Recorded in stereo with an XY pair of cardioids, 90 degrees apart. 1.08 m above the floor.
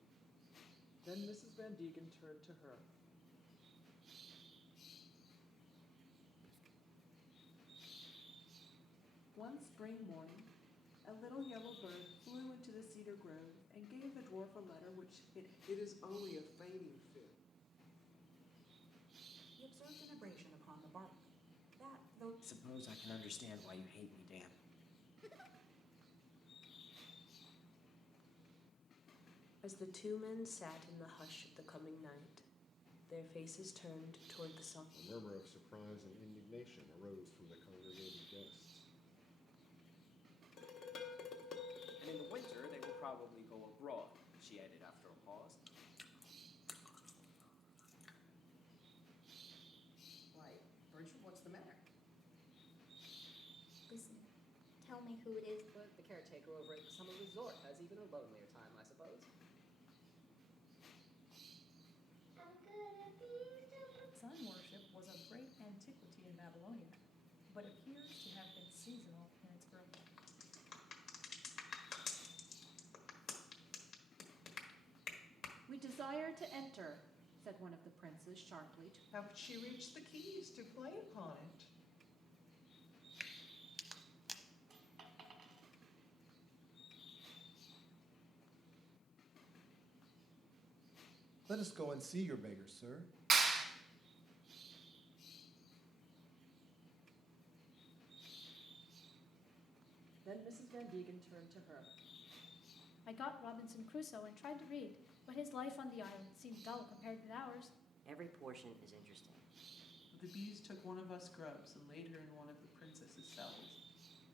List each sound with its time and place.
1.1 s a woman speaking: 25° left, 0.6 m
6.3 s whispering: 30° right, 0.6 m
9.4 s a woman speaking: 60° left, 0.8 m
15.7 s a woman speaking: 50° left, 0.9 m
19.6 s a woman speaking: 65° right, 1.0 m
22.4 s a man speaking: 60° left, 0.8 m
25.2 s a giggle: 5° left, 0.6 m
29.6 s a woman speaking: 40° left, 0.9 m
34.9 s a man speaking: 25° left, 0.7 m
40.6 s dishes clattering: 70° left, 1.1 m
42.0 s a man speaking: 70° left, 0.8 m
45.7 s chewing: 25° left, 0.8 m
50.3 s a man speaking: 60° left, 1.6 m
53.9 s a woman speaking: 50° left, 1.0 m
55.7 s a man speaking: 35° right, 0.7 m
62.4 s singing: 60° right, 1.1 m
64.2 s a woman speaking: 40° left, 1.1 m
69.9 s a crack: 60° left, 1.3 m
75.7 s a woman speaking: 70° right, 0.7 m
79.1 s a woman speaking: 65° left, 1.5 m
83.2 s a crack: 10° right, 0.8 m
84.7 s a dropped coin: 65° right, 1.4 m
91.5 s a man speaking: 40° right, 0.8 m
93.3 s a clap: 60° right, 1.3 m
100.2 s a woman speaking: 65° right, 0.7 m
103.1 s a woman speaking: 65° left, 0.9 m
108.0 s a man speaking: 55° right, 0.7 m
110.1 s a woman speaking: 45° left, 1.2 m